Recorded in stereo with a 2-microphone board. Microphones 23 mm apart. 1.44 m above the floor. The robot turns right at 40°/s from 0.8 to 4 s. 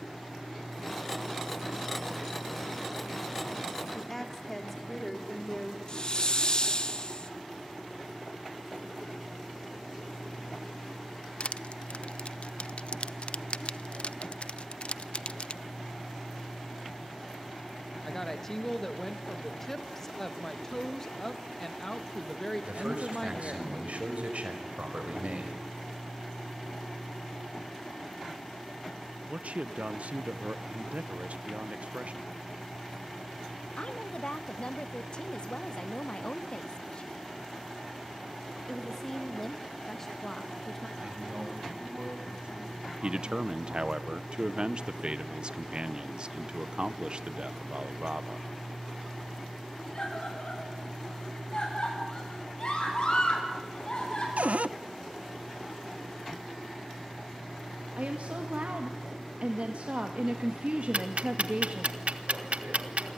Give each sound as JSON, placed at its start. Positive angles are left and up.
{"t": 4.0, "sound": "a woman speaking", "side_deg": 5, "distance_m": 4.5}
{"t": 5.9, "sound": "a hiss", "side_deg": 40, "distance_m": 1.2}
{"t": 11.4, "sound": "crushing", "side_deg": 55, "distance_m": 0.5}
{"t": 18.0, "sound": "a woman speaking", "side_deg": 15, "distance_m": 1.3}
{"t": 22.6, "sound": "a man speaking", "side_deg": -75, "distance_m": 5.5}
{"t": 29.3, "sound": "a man speaking", "side_deg": -85, "distance_m": 1.0}
{"t": 33.8, "sound": "a woman speaking", "side_deg": 45, "distance_m": 0.7}
{"t": 38.7, "sound": "a woman speaking", "side_deg": 15, "distance_m": 2.0}
{"t": 41.0, "sound": "a man speaking", "side_deg": -50, "distance_m": 9.5}
{"t": 43.0, "sound": "a man speaking", "side_deg": -45, "distance_m": 0.9}
{"t": 50.0, "sound": "a scream", "side_deg": 45, "distance_m": 8.5}
{"t": 54.4, "sound": "a cupboard door", "side_deg": -85, "distance_m": 0.6}
{"t": 58.0, "sound": "a woman speaking", "side_deg": -80, "distance_m": 1.9}
{"t": 60.9, "sound": "ticking", "side_deg": -70, "distance_m": 1.4}